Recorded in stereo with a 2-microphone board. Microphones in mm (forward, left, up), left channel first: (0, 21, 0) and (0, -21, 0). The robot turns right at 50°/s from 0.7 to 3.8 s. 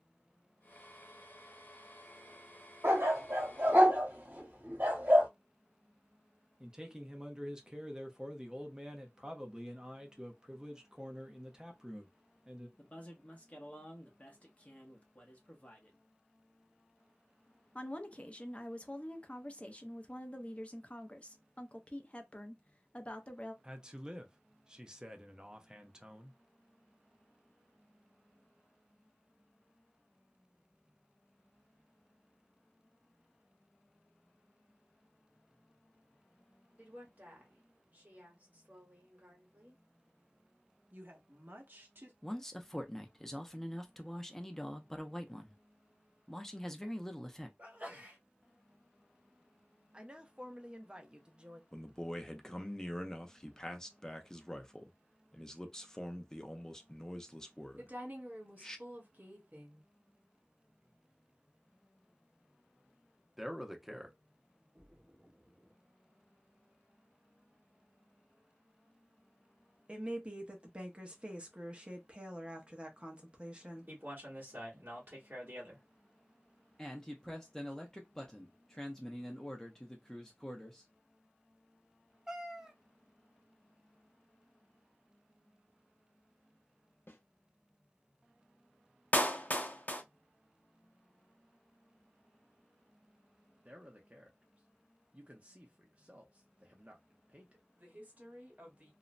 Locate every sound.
2.8 s a dog barking: 75° right (ahead or behind), 1.2 m; by 5.3 s 55° right (ahead or behind), 1.2 m
6.6 s a man speaking: 15° right (ahead or behind), 0.6 m
12.8 s a man speaking: 35° left (ahead or behind), 0.8 m
17.8 s a woman speaking: 30° left (ahead or behind), 0.5 m
23.6 s a man speaking: 20° right (ahead or behind), 0.5 m
36.8 s a woman speaking: 40° right (ahead or behind), 1.3 m
40.9 s a woman speaking: 50° right (ahead or behind), 1.0 m
42.2 s a man speaking: 10° left (ahead or behind), 0.5 m
47.6 s a sneeze: 40° right (ahead or behind), 1.4 m
49.9 s a woman speaking: 25° right (ahead or behind), 0.5 m
51.7 s a man speaking: 10° left (ahead or behind), 0.5 m
57.8 s a woman speaking: 45° right (ahead or behind), 1.6 m
63.4 s a man speaking: 5° right (ahead or behind), 0.6 m
64.8 s a splash: 35° right (ahead or behind), 0.8 m
69.9 s a woman speaking: 25° right (ahead or behind), 0.8 m
73.9 s a man speaking: 45° right (ahead or behind), 1.1 m
76.8 s a man speaking: 15° left (ahead or behind), 0.6 m
82.3 s a cat meowing: 10° right (ahead or behind), 0.5 m
87.1 s a snare drum: 60° left (ahead or behind), 0.6 m
89.1 s a clap: 40° left (ahead or behind), 0.6 m
93.7 s a man speaking: 30° right (ahead or behind), 0.6 m
97.8 s a woman speaking: 45° right (ahead or behind), 1.4 m